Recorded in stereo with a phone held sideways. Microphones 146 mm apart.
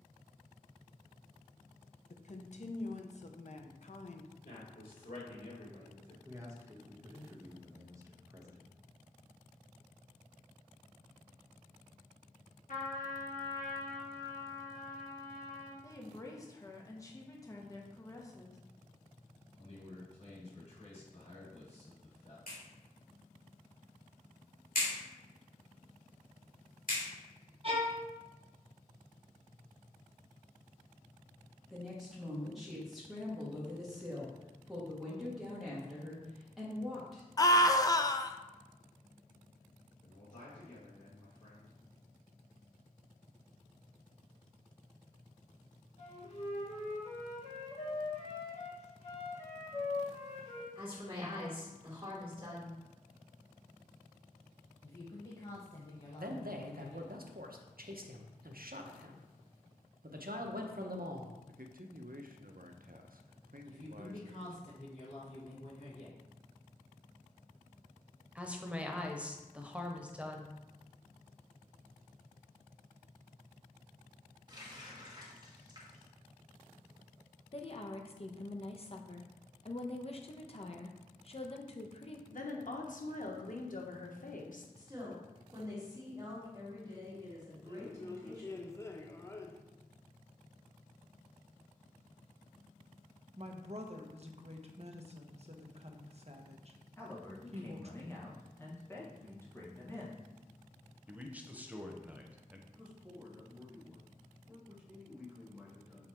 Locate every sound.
2.1 s a woman speaking: 50° left (ahead or behind), 0.8 m
4.4 s a man speaking: 85° left, 3 m
6.2 s a man speaking: 20° right (ahead or behind), 1.4 m
12.7 s a trumpet: 65° left (ahead or behind), 1.6 m
15.8 s a woman speaking: 20° left (ahead or behind), 1.1 m
19.6 s a man speaking: 55° left (ahead or behind), 3 m
22.5 s a clap: 80° left, 2.5 m
27.6 s a violin: 40° right (ahead or behind), 0.9 m
31.7 s a woman speaking: centre (ahead or behind), 1.3 m
37.4 s a scream: 25° left (ahead or behind), 0.6 m
40.0 s a man speaking: 60° left (ahead or behind), 2.5 m
46.0 s a flute: 40° left (ahead or behind), 1.4 m
50.8 s a woman speaking: 25° right (ahead or behind), 2.5 m
54.8 s a woman speaking: 40° left (ahead or behind), 1.1 m
56.2 s a man speaking: 85° right, 0.8 m
61.5 s a man speaking: 75° right (ahead or behind), 0.6 m
63.6 s a woman speaking: 55° left (ahead or behind), 2 m
68.3 s a woman speaking: 10° right (ahead or behind), 0.8 m
74.5 s a running tap: 30° right (ahead or behind), 1.4 m
77.5 s a woman speaking: 40° left (ahead or behind), 0.8 m
82.3 s a woman speaking: 65° left (ahead or behind), 1.0 m
84.8 s a woman speaking: 25° right (ahead or behind), 2.5 m
87.7 s a man speaking: 20° left (ahead or behind), 0.6 m
93.4 s a woman speaking: 45° right (ahead or behind), 0.8 m
97.0 s a man speaking: 15° left (ahead or behind), 1.6 m
101.1 s a man speaking: 10° right (ahead or behind), 0.7 m
102.7 s a man speaking: 10° right (ahead or behind), 1.8 m